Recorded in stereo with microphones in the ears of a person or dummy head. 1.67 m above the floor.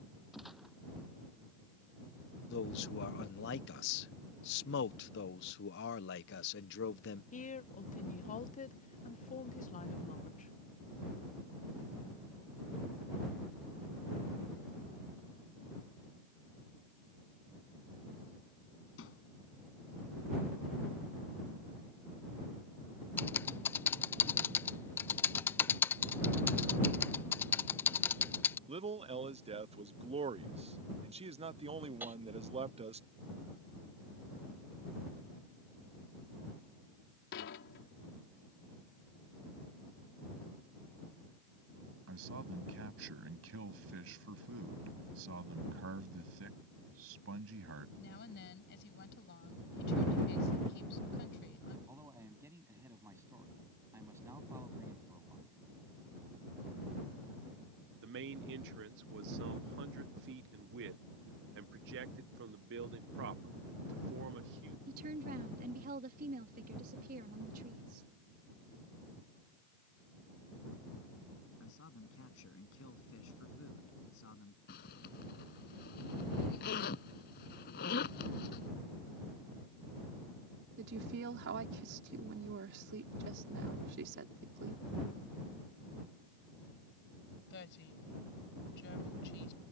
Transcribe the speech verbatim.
Those who are unlike us, smote those who are like us, and drove them here until he halted and formed his line of march. Little Ella's death was glorious, and she is not the only one that has left us. I saw them capture and kill fish for food, saw them carve the thick, spongy heart. Now and then, as he went along, he turned to face the keeps of country. Although I am getting ahead of my story, I must now follow Reed for a while. The main entrance was some hundred feet in width and projected from the building proper to form a huge... He turned round and beheld a female figure disappear among the trees. I saw them capture and kill fish for food. Saw them... Did you feel how I kissed you when you were asleep just now? She said thickly. thirty. German cheese.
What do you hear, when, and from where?
0.3 s a gunshot: 5° right (ahead or behind)
2.5 s a man speaking: 70° left (ahead or behind)
7.3 s a woman speaking: 40° left (ahead or behind)
19.0 s a thud: 75° left (ahead or behind)
23.2 s typing on a keyboard: 15° left (ahead or behind)
28.7 s a man speaking: 35° right (ahead or behind)
32.0 s tapping: 5° right (ahead or behind)
37.3 s dishes clattering: 65° left (ahead or behind)
42.1 s a man speaking: 90° right
48.0 s a woman speaking: 65° left (ahead or behind)
51.9 s a man speaking: 15° right (ahead or behind)
58.0 s a man speaking: 65° right (ahead or behind)
64.9 s a woman speaking: 50° right (ahead or behind)
71.6 s a man speaking: 85° left
74.7 s a zipper: 60° left (ahead or behind)
80.8 s a woman speaking: 70° right (ahead or behind)
87.5 s a woman speaking: 70° left (ahead or behind)